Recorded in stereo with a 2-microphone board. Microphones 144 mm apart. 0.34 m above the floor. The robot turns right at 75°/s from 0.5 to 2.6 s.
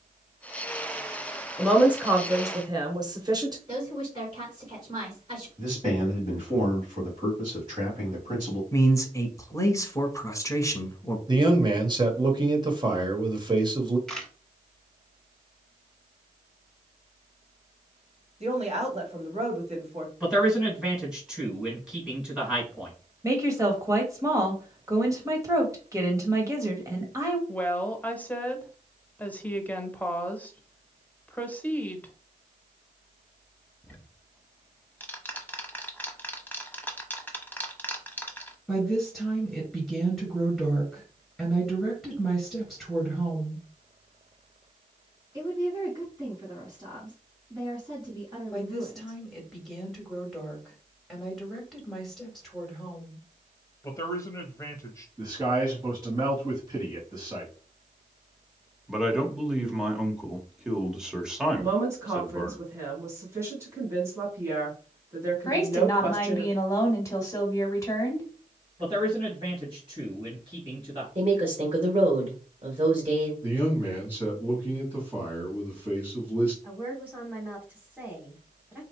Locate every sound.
1.6 s a woman speaking: 175° left, 1.0 m; by 3.6 s 110° right, 1.0 m
3.7 s a woman speaking: 40° right (ahead or behind), 3 m
5.6 s a man speaking: 35° right (ahead or behind), 3 m
8.7 s a man speaking: 20° left (ahead or behind), 1.0 m
11.3 s a man speaking: 30° right (ahead or behind), 1.1 m
14.1 s a camera shutter: 5° left (ahead or behind), 1.2 m
18.4 s a woman speaking: 50° right (ahead or behind), 1.8 m
20.2 s a man speaking: 5° right (ahead or behind), 2.5 m
23.2 s a woman speaking: 20° right (ahead or behind), 1.4 m
27.5 s a woman speaking: 10° left (ahead or behind), 0.9 m
33.8 s ticking: 10° left (ahead or behind), 0.9 m
38.7 s a woman speaking: centre (ahead or behind), 3 m
45.3 s a woman speaking: 30° right (ahead or behind), 2.5 m
48.5 s a woman speaking: centre (ahead or behind), 2.0 m
53.8 s a man speaking: 20° left (ahead or behind), 0.9 m
55.2 s a man speaking: 25° right (ahead or behind), 2.5 m
58.9 s a man speaking: 5° right (ahead or behind), 1.1 m
61.6 s a woman speaking: 20° right (ahead or behind), 2.5 m
65.5 s a woman speaking: 20° left (ahead or behind), 1.8 m
68.8 s a man speaking: 35° right (ahead or behind), 2.5 m
71.2 s a woman speaking: 40° right (ahead or behind), 1.4 m
73.4 s a man speaking: 15° right (ahead or behind), 1.9 m
76.6 s a woman speaking: 10° right (ahead or behind), 2.5 m